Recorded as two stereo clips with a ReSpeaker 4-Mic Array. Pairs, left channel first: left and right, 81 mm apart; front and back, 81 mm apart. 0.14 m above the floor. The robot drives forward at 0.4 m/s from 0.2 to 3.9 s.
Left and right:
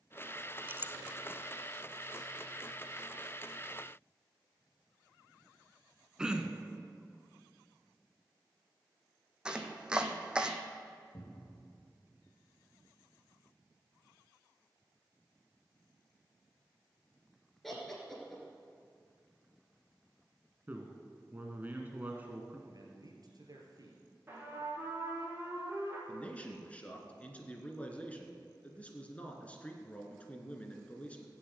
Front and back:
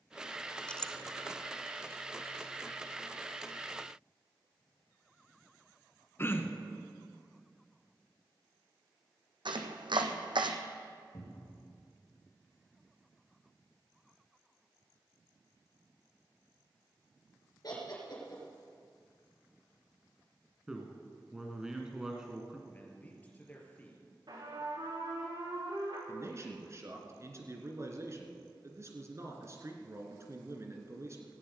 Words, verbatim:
two. Whether the intellectual pro- and leaped to their feet. The nation was shocked into the realization that this was not a street brawl between women and policemen.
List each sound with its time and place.
0.7 s a clink: 60° right, 0.7 m; by 1.2 s 95° right, 0.7 m
6.2 s throat clearing: 20° right, 1.1 m
9.4 s chopping: 170° right, 1.3 m
11.1 s a cupboard door: 55° left, 4.5 m
17.6 s laughter: 5° left, 2.5 m
20.7 s a man speaking: 110° right, 1.5 m
22.7 s a man speaking: 65° right, 3.5 m
24.3 s a trumpet: 155° right, 6 m
26.1 s a man speaking: 155° left, 2 m